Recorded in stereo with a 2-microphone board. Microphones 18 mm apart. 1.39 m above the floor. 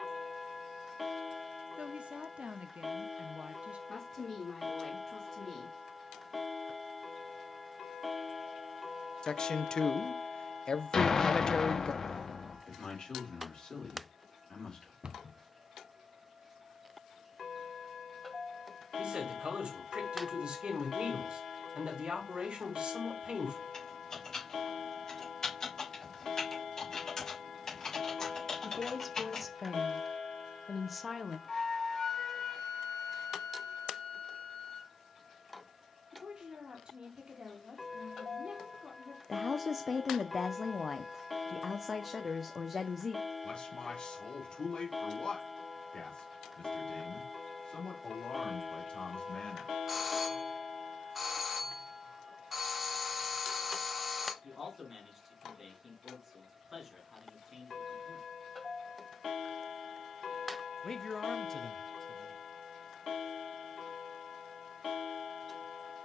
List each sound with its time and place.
1.8 s a woman speaking: 75° right (ahead or behind), 0.5 m
3.9 s a woman speaking: 20° left (ahead or behind), 2.5 m
9.2 s a man speaking: 45° left (ahead or behind), 0.5 m
10.9 s an explosion: 30° left (ahead or behind), 1.7 m
12.7 s a man speaking: 45° left (ahead or behind), 3.5 m
15.0 s a cupboard door: 65° right (ahead or behind), 0.7 m
19.0 s a man speaking: 65° right (ahead or behind), 2 m
23.7 s typing on a keyboard: 30° left (ahead or behind), 3 m
28.6 s a woman speaking: 5° right (ahead or behind), 0.9 m
31.5 s a flute: 40° left (ahead or behind), 3.5 m
36.1 s a woman speaking: 60° right (ahead or behind), 1.5 m
39.3 s a woman speaking: 5° right (ahead or behind), 0.5 m
43.4 s a man speaking: 55° left (ahead or behind), 3 m
49.9 s a doorbell: 10° right (ahead or behind), 0.9 m
54.4 s a man speaking: 15° right (ahead or behind), 3 m
60.8 s a man speaking: 25° left (ahead or behind), 0.5 m